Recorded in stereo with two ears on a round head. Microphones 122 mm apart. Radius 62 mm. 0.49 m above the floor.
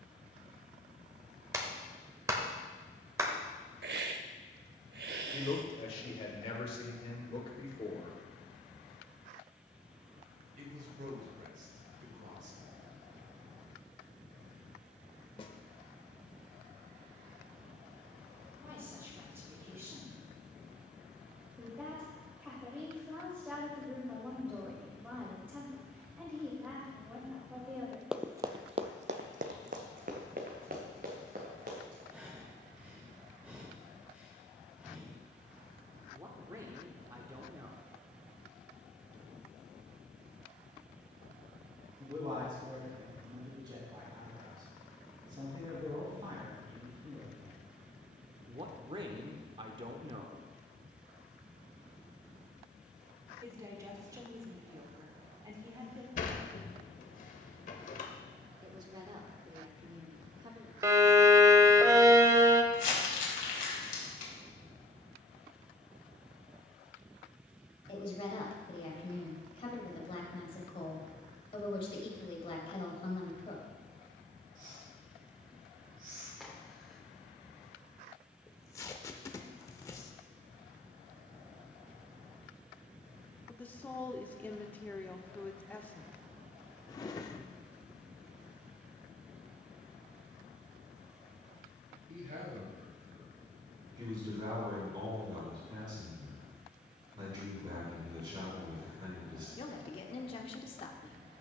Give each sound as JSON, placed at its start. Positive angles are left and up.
{"t": 1.5, "sound": "a clap", "side_deg": -25, "distance_m": 1.1}
{"t": 3.8, "sound": "a hiss", "side_deg": -80, "distance_m": 0.7}
{"t": 5.3, "sound": "a man speaking", "side_deg": 40, "distance_m": 1.8}
{"t": 10.6, "sound": "a man speaking", "side_deg": -65, "distance_m": 2.5}
{"t": 15.4, "sound": "a snare drum", "side_deg": 35, "distance_m": 0.8}
{"t": 18.6, "sound": "a woman speaking", "side_deg": -20, "distance_m": 3.5}
{"t": 21.6, "sound": "a woman speaking", "side_deg": -15, "distance_m": 1.7}
{"t": 28.1, "sound": "running footsteps", "side_deg": -5, "distance_m": 0.6}
{"t": 32.1, "sound": "breathing", "side_deg": -10, "distance_m": 1.9}
{"t": 36.1, "sound": "a man speaking", "side_deg": -20, "distance_m": 1.0}
{"t": 42.0, "sound": "a man speaking", "side_deg": -30, "distance_m": 3.0}
{"t": 48.5, "sound": "a man speaking", "side_deg": -35, "distance_m": 0.9}
{"t": 53.4, "sound": "a woman speaking", "side_deg": -25, "distance_m": 1.5}
{"t": 56.2, "sound": "a sliding door", "side_deg": 60, "distance_m": 1.0}
{"t": 58.6, "sound": "a woman speaking", "side_deg": -30, "distance_m": 1.1}
{"t": 60.8, "sound": "a violin", "side_deg": -25, "distance_m": 0.6}
{"t": 62.7, "sound": "crumpling", "side_deg": 65, "distance_m": 2.5}
{"t": 67.9, "sound": "a woman speaking", "side_deg": 40, "distance_m": 2.0}
{"t": 74.5, "sound": "a whoosh", "side_deg": -70, "distance_m": 4.5}
{"t": 76.4, "sound": "a crack", "side_deg": 0, "distance_m": 1.4}
{"t": 78.5, "sound": "tape being pulled", "side_deg": 20, "distance_m": 0.6}
{"t": 83.5, "sound": "a woman speaking", "side_deg": 15, "distance_m": 0.7}
{"t": 86.9, "sound": "a drawer", "side_deg": 25, "distance_m": 0.5}
{"t": 92.1, "sound": "a man speaking", "side_deg": -65, "distance_m": 2.5}
{"t": 94.0, "sound": "a man speaking", "side_deg": -35, "distance_m": 3.5}
{"t": 99.6, "sound": "a woman speaking", "side_deg": 40, "distance_m": 1.1}